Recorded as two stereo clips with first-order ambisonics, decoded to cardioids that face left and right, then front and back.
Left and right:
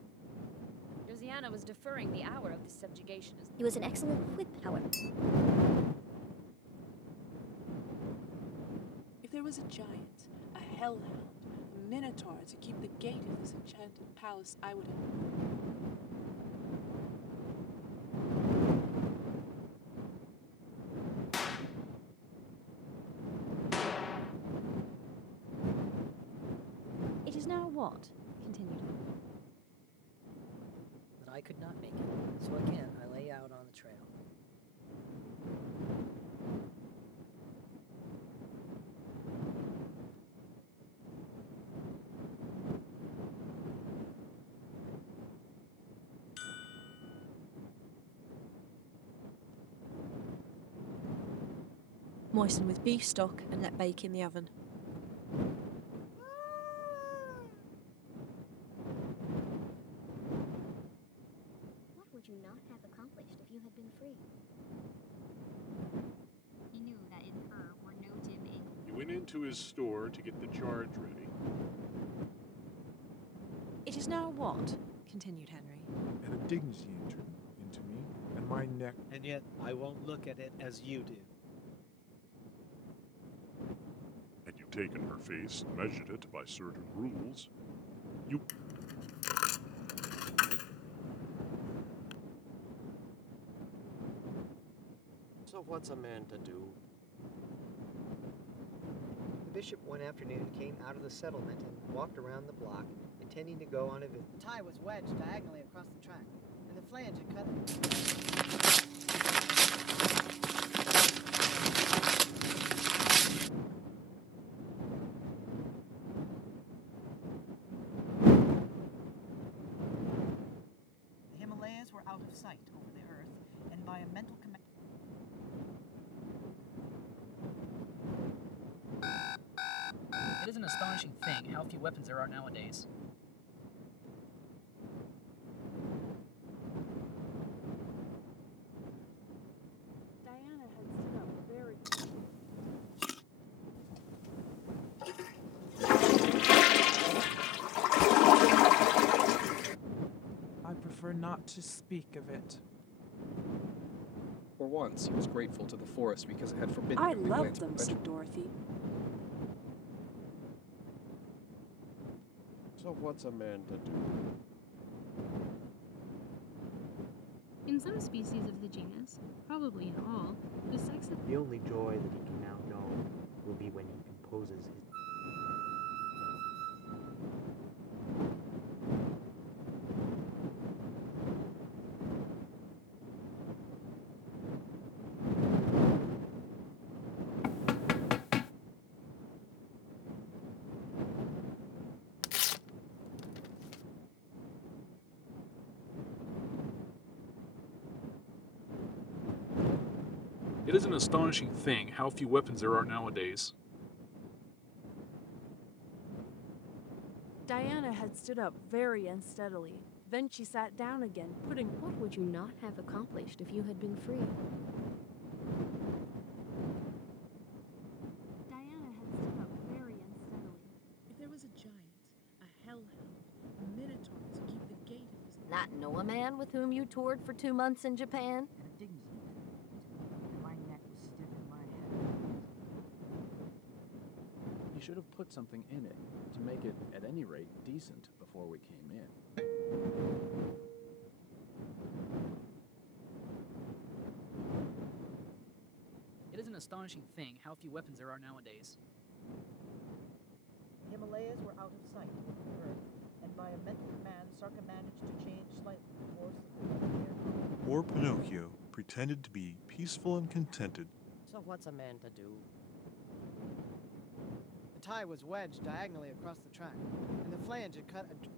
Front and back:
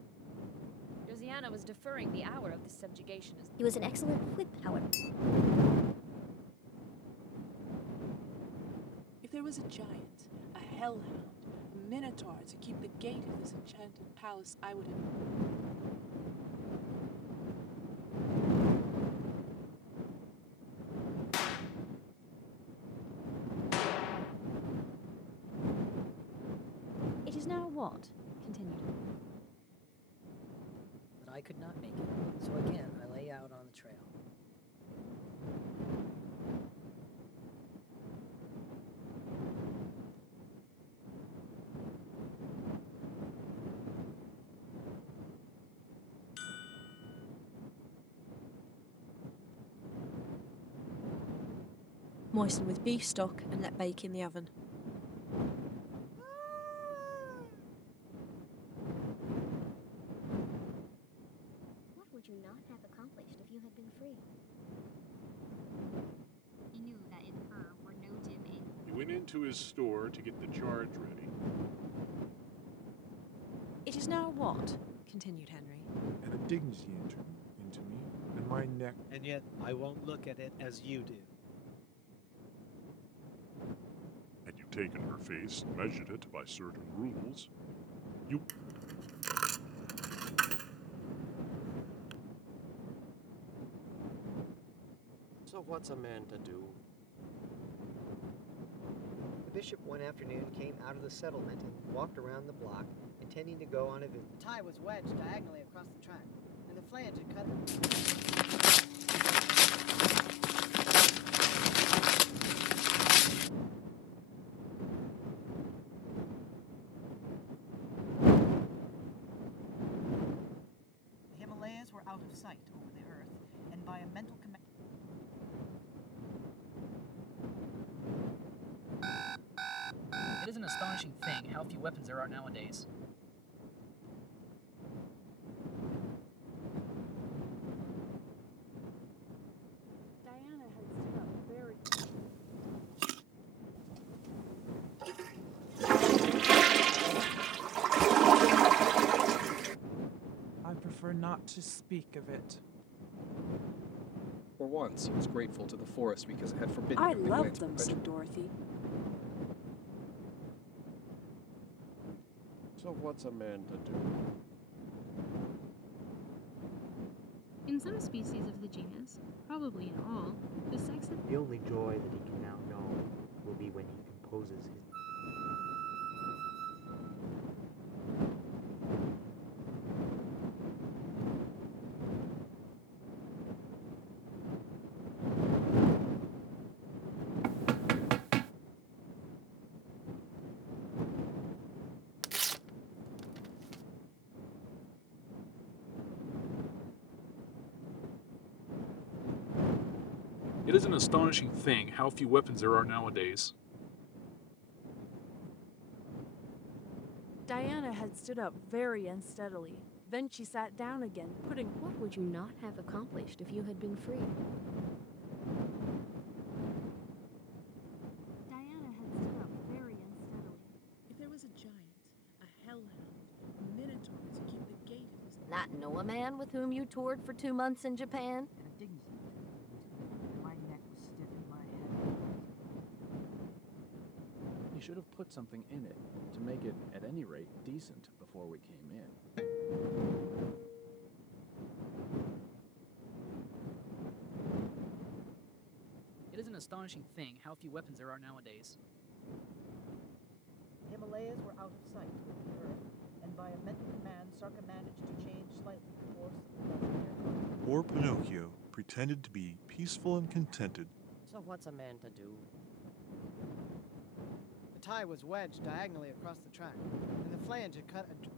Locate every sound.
1.1 s a woman speaking: 135° right
3.6 s a woman speaking: 15° right
4.9 s a bell: 10° left
9.2 s a woman speaking: 125° left
21.3 s a gunshot: 25° left
27.3 s a woman speaking: 80° right
31.2 s a man speaking: 85° right
46.4 s a chime: 45° left
52.3 s a woman speaking: 85° right
56.2 s a scream: 120° left
62.0 s a woman speaking: 35° left
66.7 s a woman speaking: 105° left
68.9 s a man speaking: 170° left
73.9 s a woman speaking: 20° right
76.2 s a man speaking: 145° left
79.1 s a man speaking: 30° left
84.5 s a man speaking: 150° right
88.5 s a dropped coin: 120° left
95.5 s a man speaking: 145° right
99.5 s a man speaking: 155° right
104.3 s a man speaking: 25° right
107.7 s tearing paper: 25° right
121.3 s a man speaking: 75° left
129.0 s an alarm clock: 115° left
130.4 s a man speaking: 105° left
140.2 s a woman speaking: 120° left
141.8 s chewing: 165° left
143.8 s a toilet flushing: 125° left
150.6 s a woman speaking: 170° left
154.6 s a man speaking: 50° left
157.0 s a woman speaking: 30° right
162.8 s a man speaking: 120° left
167.7 s a woman speaking: 75° left
171.3 s a man speaking: 135° right
174.9 s a flute: 125° right
187.4 s knocking: 145° left
192.2 s tearing paper: 105° left
200.7 s a man speaking: 10° left
207.5 s a woman speaking: 75° left
211.8 s a woman speaking: 105° left
218.5 s a woman speaking: 25° left
221.1 s a woman speaking: 10° right
225.5 s a woman speaking: 90° left
228.6 s a man speaking: 35° right
234.7 s a man speaking: 115° left
239.4 s a guitar: 55° right
246.3 s a man speaking: 155° right
250.8 s a man speaking: 115° right
257.7 s a man speaking: 145° left
261.3 s a man speaking: 105° left
264.8 s a man speaking: straight ahead